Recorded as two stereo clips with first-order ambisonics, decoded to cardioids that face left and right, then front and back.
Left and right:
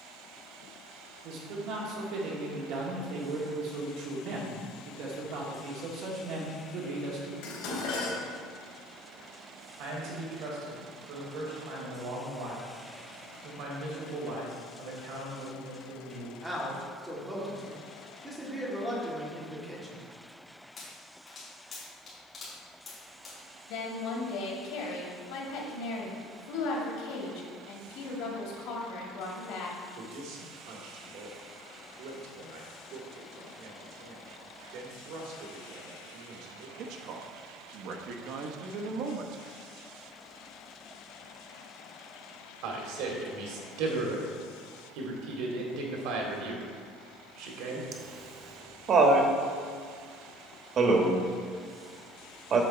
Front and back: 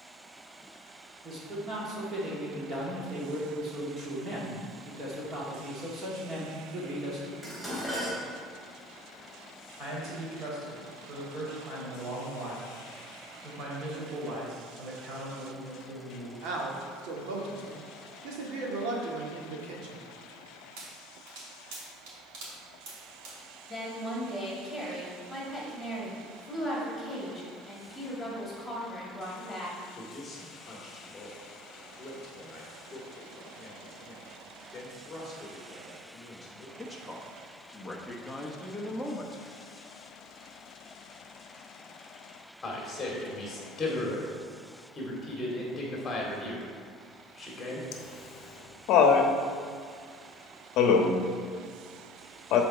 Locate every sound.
1.2 s a man speaking: 115° right, 2 m
7.4 s dishes clattering: 95° left, 2.5 m
9.8 s a man speaking: 120° right, 3 m
16.4 s a man speaking: 175° right, 1.9 m
20.8 s a pop: 155° left, 3 m
23.7 s a woman speaking: 80° left, 2 m
29.9 s a man speaking: 80° right, 2 m
36.8 s a man speaking: 90° right, 0.9 m
42.6 s a man speaking: 75° right, 2 m
47.9 s laughter: 35° right, 0.9 m